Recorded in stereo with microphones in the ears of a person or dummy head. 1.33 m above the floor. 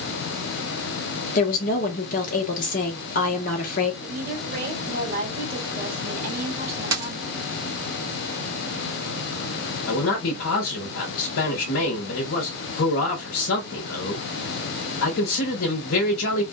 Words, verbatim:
There was no one who felt able to say, I am not afraid. Neither race nor lively discourse made any impression upon him. I will not be positive about the Spanish Main, but it was hurrah for something, though. I consider them very jolly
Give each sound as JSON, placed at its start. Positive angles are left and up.
{"t": 1.4, "sound": "a woman speaking", "side_deg": 45, "distance_m": 1.2}
{"t": 4.0, "sound": "a woman speaking", "side_deg": -30, "distance_m": 2.0}
{"t": 6.9, "sound": "a dropped coin", "side_deg": -15, "distance_m": 1.1}
{"t": 9.9, "sound": "a man speaking", "side_deg": 70, "distance_m": 1.2}